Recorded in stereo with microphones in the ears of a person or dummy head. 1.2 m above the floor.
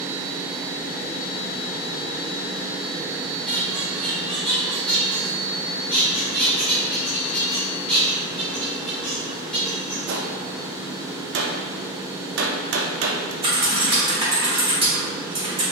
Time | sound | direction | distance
3.5 | a squeak | 5° left (ahead or behind) | 1.7 m
10.1 | a gunshot | 65° right (ahead or behind) | 0.6 m
13.4 | typing on a keyboard | 35° right (ahead or behind) | 1.9 m